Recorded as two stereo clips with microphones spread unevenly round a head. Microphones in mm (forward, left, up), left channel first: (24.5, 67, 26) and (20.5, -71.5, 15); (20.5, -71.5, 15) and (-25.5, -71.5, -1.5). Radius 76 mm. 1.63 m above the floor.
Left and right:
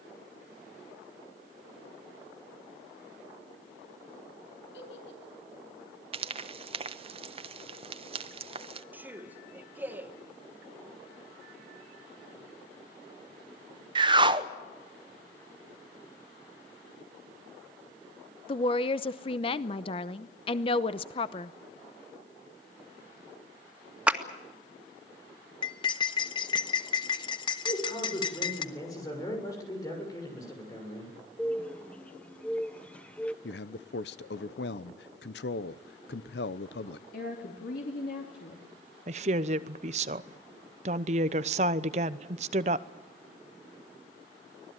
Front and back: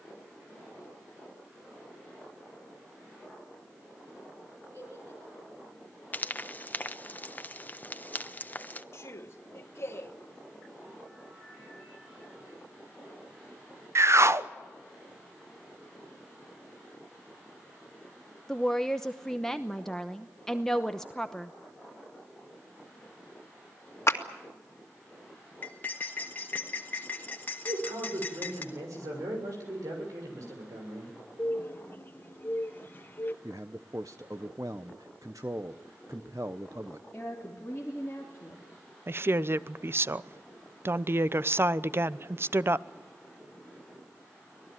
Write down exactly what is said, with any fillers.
Choose a game. The warriors are free men, my darling, and know what is proper. These causeless whims and fancies are very much to be deprecated, Mister Montgomery. You have the force to overwhelm, control, compel the public. Eric, breathing natural. I feared it would be so. Don Diego sighed again and stood up.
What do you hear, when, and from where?
4.7 s a giggle: 105° left, 5.5 m
6.1 s frying: 40° right, 1.2 m
8.9 s a man speaking: 15° right, 2.5 m
13.9 s a whoosh: 155° right, 0.9 m
18.5 s a woman speaking: 60° left, 0.7 m
24.1 s a clap: 10° right, 2 m
25.6 s cutlery clinking: 40° left, 1.3 m
27.6 s a man speaking: 155° left, 7 m
31.4 s a bird: 10° left, 0.7 m
33.4 s a man speaking: 110° left, 0.8 m
37.1 s a woman speaking: 75° left, 3 m
39.1 s a woman speaking: 140° right, 0.9 m